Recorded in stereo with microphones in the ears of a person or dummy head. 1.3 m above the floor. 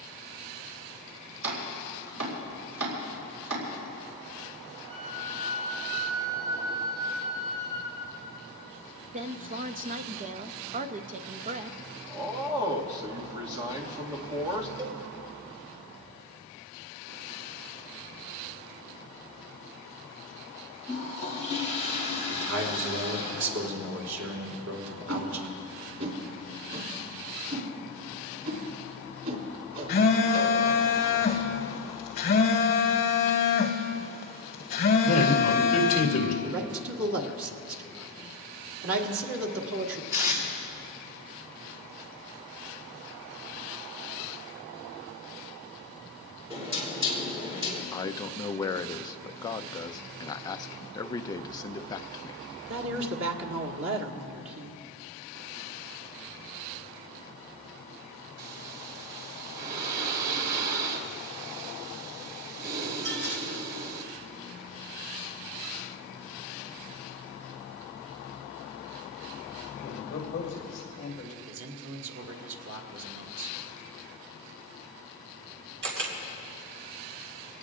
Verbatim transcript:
Then Florence Nightingale, hardly taking breath. Oh, so you've resigned from the force? Titles low, exposing the luxuriant growth of algae. Then, on the fifteenth of June... Right to the letter, says J. And I consider that the poetry... I don't know where it is, but God does, and I ask him every day to send it back to me. That here's the back of an old letter, Mayor Keene. Most of his handwriting, his influence over his flock was enormous.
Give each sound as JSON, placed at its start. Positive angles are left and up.
{"t": 1.4, "sound": "chopping", "side_deg": -85, "distance_m": 4.5}
{"t": 4.9, "sound": "a flute", "side_deg": -10, "distance_m": 6.5}
{"t": 9.1, "sound": "a woman speaking", "side_deg": -40, "distance_m": 0.8}
{"t": 12.1, "sound": "a man speaking", "side_deg": -20, "distance_m": 1.9}
{"t": 14.8, "sound": "a cowbell", "side_deg": -20, "distance_m": 0.7}
{"t": 20.9, "sound": "a toilet flushing", "side_deg": -25, "distance_m": 6.0}
{"t": 22.3, "sound": "a man speaking", "side_deg": -85, "distance_m": 3.5}
{"t": 25.1, "sound": "a whoosh", "side_deg": -50, "distance_m": 3.0}
{"t": 29.9, "sound": "a phone buzzing", "side_deg": 45, "distance_m": 1.5}
{"t": 35.0, "sound": "a man speaking", "side_deg": 50, "distance_m": 2.5}
{"t": 36.4, "sound": "a man speaking", "side_deg": -75, "distance_m": 2.0}
{"t": 40.1, "sound": "tape being pulled", "side_deg": -15, "distance_m": 4.0}
{"t": 46.5, "sound": "knocking", "side_deg": -25, "distance_m": 3.0}
{"t": 47.9, "sound": "a man speaking", "side_deg": 20, "distance_m": 0.6}
{"t": 52.7, "sound": "a woman speaking", "side_deg": -65, "distance_m": 1.6}
{"t": 58.4, "sound": "breathing", "side_deg": -55, "distance_m": 1.8}
{"t": 63.0, "sound": "dishes clattering", "side_deg": -70, "distance_m": 1.7}
{"t": 69.8, "sound": "a man speaking", "side_deg": 40, "distance_m": 5.0}
{"t": 71.5, "sound": "a man speaking", "side_deg": -65, "distance_m": 2.0}
{"t": 75.8, "sound": "a camera shutter", "side_deg": -65, "distance_m": 3.5}